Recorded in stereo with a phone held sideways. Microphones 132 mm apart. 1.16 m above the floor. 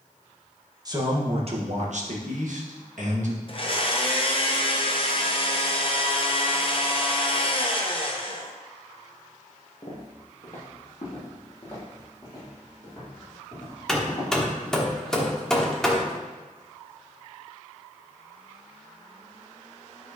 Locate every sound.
0.8 s a man speaking: 25° right (ahead or behind), 1.4 m; by 3.4 s 65° right (ahead or behind), 2 m
3.5 s a blender: 40° left (ahead or behind), 0.9 m
9.8 s footsteps: 30° left (ahead or behind), 3 m
13.9 s hammering: 5° left (ahead or behind), 1.1 m